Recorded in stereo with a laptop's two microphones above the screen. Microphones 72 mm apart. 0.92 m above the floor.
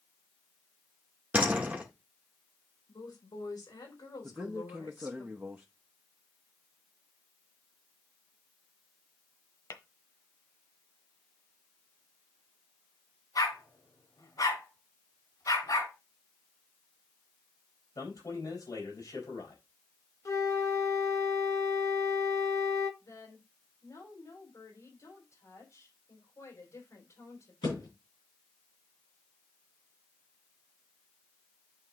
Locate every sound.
1.3 s a door slam: 20° right (ahead or behind), 1.4 m
2.9 s a woman speaking: 70° left (ahead or behind), 3.5 m
4.2 s a man speaking: 30° right (ahead or behind), 0.9 m
9.7 s tapping: 55° left (ahead or behind), 1.0 m
13.3 s a dog barking: 60° left (ahead or behind), 4.5 m
17.9 s a man speaking: 60° left (ahead or behind), 4.5 m
20.2 s a flute: 45° left (ahead or behind), 0.9 m
23.0 s a woman speaking: 50° left (ahead or behind), 3.5 m
27.6 s a thud: 85° left, 5 m